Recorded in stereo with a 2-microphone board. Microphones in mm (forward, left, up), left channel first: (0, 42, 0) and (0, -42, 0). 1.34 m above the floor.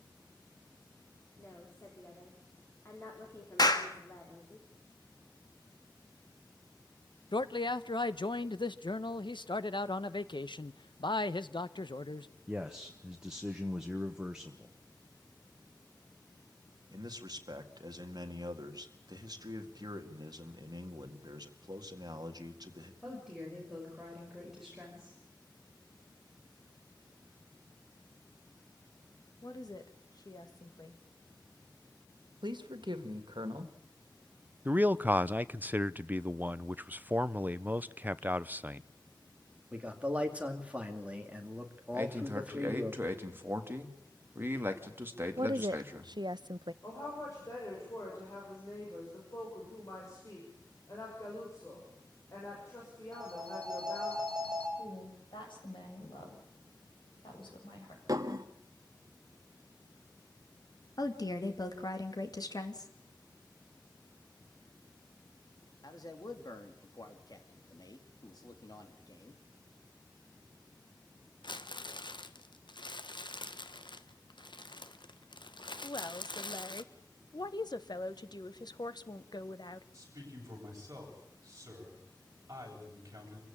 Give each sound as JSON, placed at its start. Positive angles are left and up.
{"t": 1.4, "sound": "a woman speaking", "side_deg": 30, "distance_m": 4.0}
{"t": 3.6, "sound": "a clap", "side_deg": 55, "distance_m": 1.6}
{"t": 7.3, "sound": "a man speaking", "side_deg": 75, "distance_m": 0.8}
{"t": 12.5, "sound": "a man speaking", "side_deg": -10, "distance_m": 1.1}
{"t": 16.9, "sound": "a man speaking", "side_deg": -55, "distance_m": 2.0}
{"t": 23.0, "sound": "a woman speaking", "side_deg": -5, "distance_m": 5.0}
{"t": 29.4, "sound": "a woman speaking", "side_deg": 55, "distance_m": 2.0}
{"t": 32.4, "sound": "a man speaking", "side_deg": -70, "distance_m": 1.8}
{"t": 34.6, "sound": "a man speaking", "side_deg": -25, "distance_m": 0.6}
{"t": 39.7, "sound": "a man speaking", "side_deg": -15, "distance_m": 2.5}
{"t": 41.9, "sound": "a man speaking", "side_deg": -30, "distance_m": 2.0}
{"t": 45.4, "sound": "a woman speaking", "side_deg": -60, "distance_m": 0.5}
{"t": 46.8, "sound": "a woman speaking", "side_deg": 40, "distance_m": 6.5}
{"t": 53.1, "sound": "a phone ringing", "side_deg": -60, "distance_m": 5.0}
{"t": 54.8, "sound": "a woman speaking", "side_deg": 80, "distance_m": 7.5}
{"t": 58.1, "sound": "dishes clattering", "side_deg": -45, "distance_m": 1.4}
{"t": 61.0, "sound": "a woman speaking", "side_deg": 50, "distance_m": 2.0}
{"t": 65.8, "sound": "a man speaking", "side_deg": 50, "distance_m": 2.5}
{"t": 71.4, "sound": "crumpling", "side_deg": 70, "distance_m": 1.0}
{"t": 75.8, "sound": "a woman speaking", "side_deg": 60, "distance_m": 1.0}
{"t": 79.9, "sound": "a man speaking", "side_deg": -35, "distance_m": 8.5}